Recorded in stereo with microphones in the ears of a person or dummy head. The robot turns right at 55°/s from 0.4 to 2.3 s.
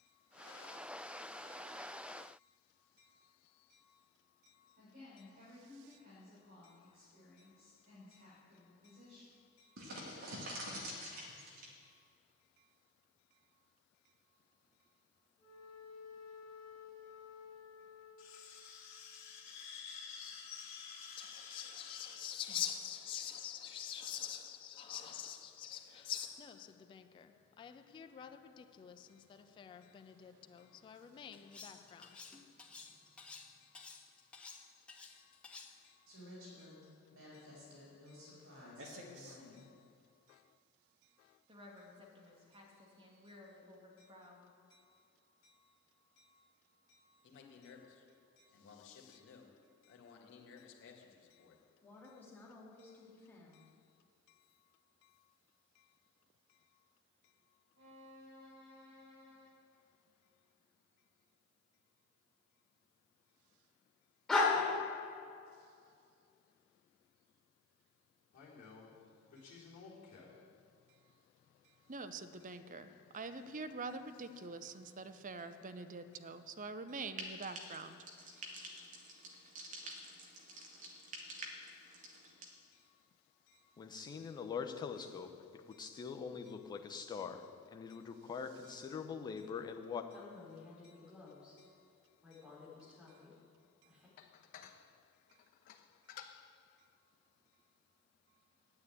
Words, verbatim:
Again, everything depends upon the experience and tact of the physician. No, said the banker. I have appeared rather ridiculous since that affair of Benedetto, so I remain in the background. Sir Reginald manifested no surprise. Essex. The Reverend Septimus passed his hand wearily over his brow. He might be nervous, and while the ship is new, I don't want any nervous passengers aboard. Water was not always to be found. I know, but she's an old cat. No, said the banker. I have appeared rather ridiculous since that affair of Benedetto, so I remain in the background. When seen in a large telescope, it would still only look like a star, and it would require considerable labor and what... Elmo handed me gloves. My bonnet was tied.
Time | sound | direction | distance
4.8 | a woman speaking | 50° right (ahead or behind) | 4.5 m
9.8 | crumpling | 60° right (ahead or behind) | 1.8 m
15.4 | a flute | 35° left (ahead or behind) | 5 m
18.2 | cutlery clinking | 55° left (ahead or behind) | 2.0 m
21.2 | whispering | 30° left (ahead or behind) | 1.8 m
26.4 | a woman speaking | 30° left (ahead or behind) | 0.8 m
31.3 | cutlery clinking | 10° left (ahead or behind) | 1.2 m
36.1 | a woman speaking | 90° right | 4 m
38.8 | a man speaking | 75° right (ahead or behind) | 1.5 m
41.5 | a woman speaking | 30° right (ahead or behind) | 2 m
47.2 | a man speaking | 70° left (ahead or behind) | 2.5 m
51.8 | a woman speaking | 10° left (ahead or behind) | 2.5 m
57.8 | a violin | 80° right | 2.5 m
64.3 | a dog barking | centre (ahead or behind) | 2 m
68.3 | a man speaking | 50° left (ahead or behind) | 3.5 m
71.9 | a woman speaking | 45° right (ahead or behind) | 0.6 m
77.2 | frying | 45° right (ahead or behind) | 1.1 m
83.8 | a man speaking | 25° left (ahead or behind) | 0.8 m
90.1 | a woman speaking | 10° right (ahead or behind) | 4 m
94.2 | dishes clattering | 50° left (ahead or behind) | 0.9 m